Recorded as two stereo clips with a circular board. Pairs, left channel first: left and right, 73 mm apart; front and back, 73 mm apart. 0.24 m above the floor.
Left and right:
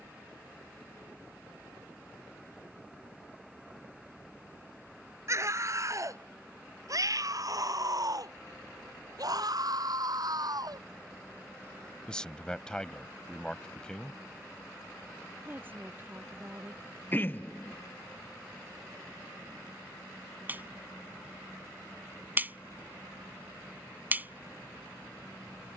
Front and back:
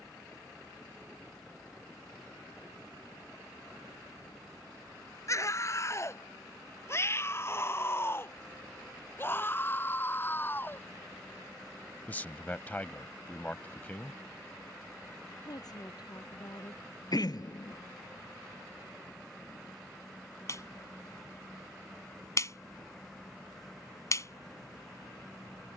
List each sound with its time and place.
5.3 s a scream: 45° right; by 10.8 s 65° right
12.1 s a man speaking: 25° left
15.4 s a woman speaking: 30° right
17.1 s throat clearing: 25° left
20.5 s a clap: 30° right